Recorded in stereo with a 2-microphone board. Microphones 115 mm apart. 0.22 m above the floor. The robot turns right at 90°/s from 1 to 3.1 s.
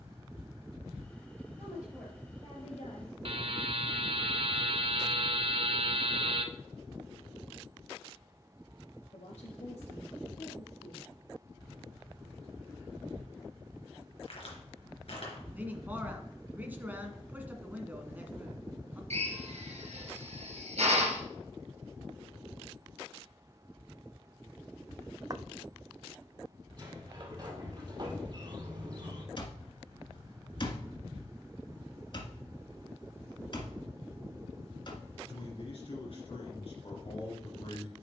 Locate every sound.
1.6 s a woman speaking: 35° right, 4 m; by 3.1 s 105° left, 4 m
3.2 s a buzzer: 60° right (ahead or behind), 0.9 m
9.1 s a woman speaking: 75° left (ahead or behind), 5 m
14.2 s a crack: 65° left (ahead or behind), 3.5 m
15.5 s a man speaking: 15° right (ahead or behind), 1.7 m
19.1 s a drill: 75° right (ahead or behind), 2 m
25.3 s footsteps: 35° right (ahead or behind), 0.5 m
26.8 s a sliding door: 40° right (ahead or behind), 2 m
29.4 s an alarm clock: 50° left (ahead or behind), 1.6 m
35.2 s a man speaking: 60° left (ahead or behind), 3 m